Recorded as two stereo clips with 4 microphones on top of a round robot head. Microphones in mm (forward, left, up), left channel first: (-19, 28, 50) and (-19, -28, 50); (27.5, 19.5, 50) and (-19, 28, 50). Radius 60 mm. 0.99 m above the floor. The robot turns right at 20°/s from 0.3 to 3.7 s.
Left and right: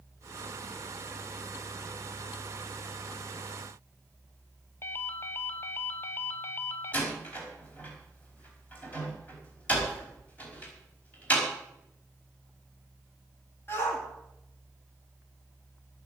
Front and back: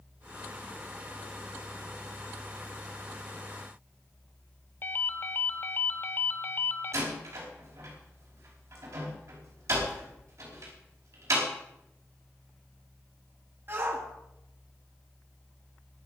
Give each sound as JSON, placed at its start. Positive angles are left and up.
{"t": 4.8, "sound": "a ringtone", "azimuth_deg": 35, "distance_m": 0.8}
{"t": 6.9, "sound": "a door slam", "azimuth_deg": 155, "distance_m": 5.0}
{"t": 13.7, "sound": "a shout", "azimuth_deg": 135, "distance_m": 2.5}